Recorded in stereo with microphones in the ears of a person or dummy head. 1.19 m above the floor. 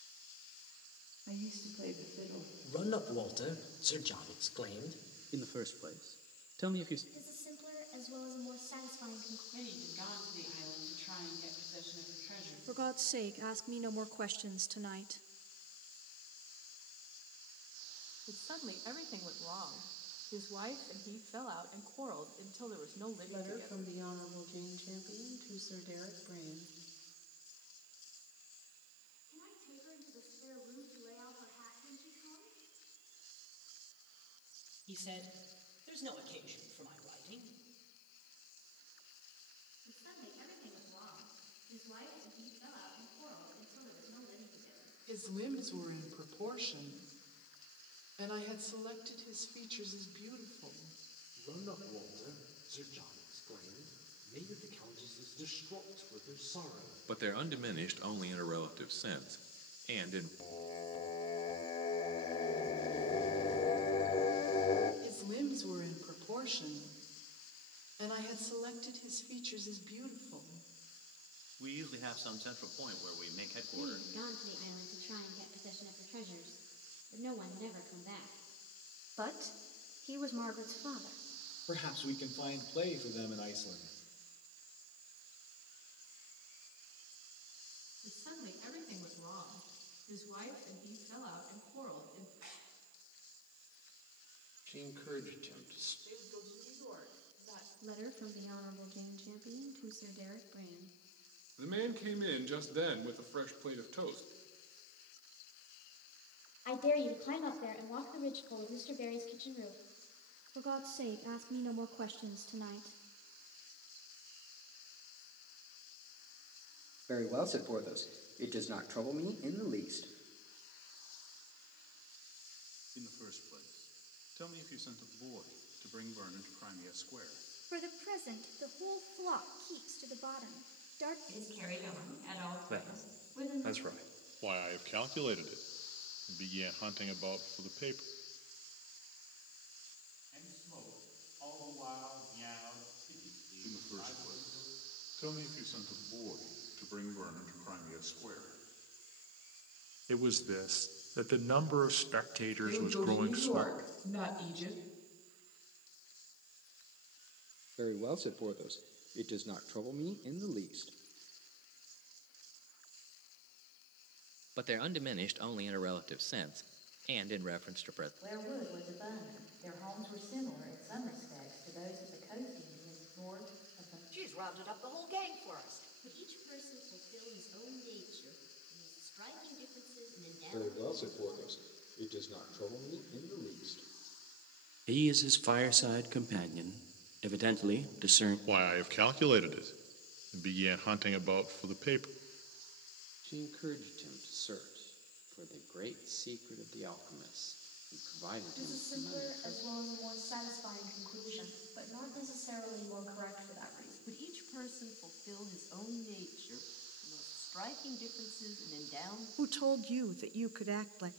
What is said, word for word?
I used to play the fiddle. Run up, Walter, Sir John exclaimed. In the first place, tell me if you... It is a simpler as well as a more satisfying conclusion. Many had gone to the island to try and get possession of her treasure. For God's sake, ask me no more questions tonight. But suddenly everything went wrong. His wife and he fell out and quarreled until there was no living together. Letter from the Honorable Jane Champion to Sir Derek Brain. Can I take her into the spare room to lay out her hat when she comes? He said, there's no occasion for my writing. But suddenly everything was wrong. His wife and he fell out and quarreled until there was no living together. His limbs were in proportion, and I had selected his features as beautiful. Run up, Walter, Sir John exclaimed. Maybe the Countess is distraught with her sorrow. But they're undiminished only in a relative sense, and in... His limbs were in proportion, and I had selected his features as beautiful. We usually have some central point where we make headquarters. We had gone to the island to try and get possession of her treasures, but no one had ever come back. But he was Margaret's father. Perhaps we can find play for them in Iceland. But suddenly everything was wrong. His wife and he fell out and quarreled. And she encouraged him to stay and go to New York. That letter from the Honorable Jane Champion to Sir Derek Brain. The man came in just then with a fresh plate of toast. I dare you to climb up there and walk the ridgepole of Mister Barry's kitchen roof. For God's sake, ask me no more questions tonight. Very well, said Porthos. It does not trouble me in the least. In the first place, tell me if you sent a boy to bring Vernon to Crimea Square. For the present, the whole flock keeps to the bottom. Darkness is carried on at all times. That's right. Why, I have calculated it. And began hunting about for the paper. And smoke, all the while meowed piteously. In the first place, tell me if you sent a boy to bring Vernon to Crimea Square. It was this, that the number of spectators was growing small. Not Egypt. Very well, said Porthos. It does not trouble me in the least. But they're undiminished only in a relative sense, and in reference to present. Where wood was abundant, their homes were similar in some respects to those of the coast Indians north of the... She's rounded up the whole gang for us. But each person fulfilled his own nature, and his striking differences in endeavor... Very well, said Porthos. It does not trouble me in the least. He is his fireside companion, evidently discerned... Why, I have calculated it, and began hunting about for the paper. She encouraged him to search for the great secret of the alchemists, and provided him with a simpler as well as a more satisfying conclusion, but not necessarily more correct for that reason. But each person fulfilled his own nature, the most striking differences in endowment. Who told you that you could act like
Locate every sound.
1.3 s a woman speaking: 60° right (ahead or behind), 2.5 m; by 2.5 s 65° right (ahead or behind), 3 m
2.6 s a man speaking: 30° left (ahead or behind), 1.9 m
5.3 s a man speaking: 20° right (ahead or behind), 0.6 m
7.1 s a woman speaking: 35° right (ahead or behind), 7.5 m
9.5 s a woman speaking: 50° right (ahead or behind), 8.5 m
12.7 s a woman speaking: 45° right (ahead or behind), 0.6 m
18.3 s a woman speaking: 20° right (ahead or behind), 1.4 m
23.3 s a woman speaking: 20° right (ahead or behind), 4.5 m
29.3 s a woman speaking: 80° right, 9 m
34.9 s a man speaking: 40° right (ahead or behind), 8.5 m
39.9 s a woman speaking: 90° right, 8 m
45.1 s a woman speaking: 30° right (ahead or behind), 3 m
51.4 s a man speaking: 25° right (ahead or behind), 4 m
57.1 s a man speaking: 55° right (ahead or behind), 1.1 m
60.4 s singing: 25° left (ahead or behind), 1.2 m
65.0 s a woman speaking: 30° right (ahead or behind), 4 m
71.6 s a man speaking: 75° right (ahead or behind), 1.4 m
73.8 s a woman speaking: 50° right (ahead or behind), 2 m
79.2 s a woman speaking: 15° right (ahead or behind), 3 m
81.7 s a man speaking: 35° left (ahead or behind), 1.5 m
88.0 s a woman speaking: 80° right, 9.5 m
92.4 s tearing paper: 85° right, 5.5 m
94.7 s a man speaking: 15° right (ahead or behind), 6 m
96.0 s a woman speaking: 85° right, 4 m
97.8 s a woman speaking: 70° right (ahead or behind), 1.4 m
101.6 s a man speaking: 70° right (ahead or behind), 1.4 m
106.7 s a woman speaking: 45° left (ahead or behind), 1.6 m
110.5 s a woman speaking: 60° right (ahead or behind), 0.9 m
117.1 s a man speaking: 15° right (ahead or behind), 1.6 m
123.0 s a man speaking: 25° right (ahead or behind), 2 m
127.7 s a woman speaking: 50° right (ahead or behind), 1.3 m
131.3 s a woman speaking: 15° right (ahead or behind), 9.5 m
132.7 s a man speaking: 50° right (ahead or behind), 1.7 m
134.4 s a man speaking: 35° right (ahead or behind), 0.9 m
140.3 s a man speaking: 30° right (ahead or behind), 6 m
143.6 s a man speaking: 20° right (ahead or behind), 4.5 m
150.1 s a man speaking: 80° right, 0.9 m
152.7 s a woman speaking: 10° right (ahead or behind), 6 m
157.8 s a man speaking: 30° right (ahead or behind), 0.6 m
164.6 s a man speaking: 45° right (ahead or behind), 0.5 m
168.2 s a woman speaking: 15° right (ahead or behind), 4.5 m
174.1 s a woman speaking: 10° right (ahead or behind), 4 m
176.0 s a woman speaking: 30° right (ahead or behind), 8.5 m
180.5 s a man speaking: 30° left (ahead or behind), 4.5 m
184.9 s a man speaking: 45° right (ahead or behind), 0.7 m
188.5 s a man speaking: 60° right (ahead or behind), 0.6 m
193.2 s a man speaking: 20° right (ahead or behind), 1.0 m
198.6 s a woman speaking: 35° right (ahead or behind), 5.5 m
204.1 s a woman speaking: 10° left (ahead or behind), 1.8 m
209.4 s a woman speaking: 85° right, 0.7 m